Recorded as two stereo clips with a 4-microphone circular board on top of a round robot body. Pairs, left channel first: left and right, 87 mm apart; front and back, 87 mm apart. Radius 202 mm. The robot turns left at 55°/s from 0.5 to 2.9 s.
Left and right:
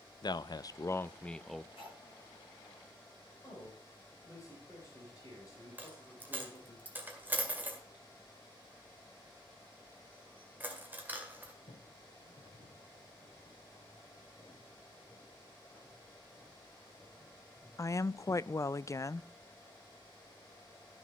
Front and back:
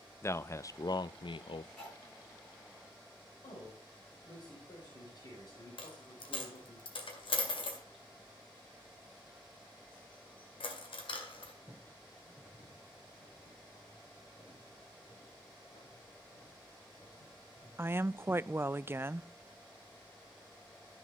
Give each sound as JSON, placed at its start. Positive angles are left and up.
{"t": 0.2, "sound": "a man speaking", "azimuth_deg": 60, "distance_m": 0.7}
{"t": 1.8, "sound": "cutlery clinking", "azimuth_deg": 80, "distance_m": 6.5}
{"t": 3.4, "sound": "a man speaking", "azimuth_deg": 30, "distance_m": 5.0}
{"t": 5.8, "sound": "a dropped coin", "azimuth_deg": -20, "distance_m": 2.0}
{"t": 11.7, "sound": "footsteps", "azimuth_deg": 75, "distance_m": 3.0}
{"t": 17.8, "sound": "a woman speaking", "azimuth_deg": 125, "distance_m": 0.6}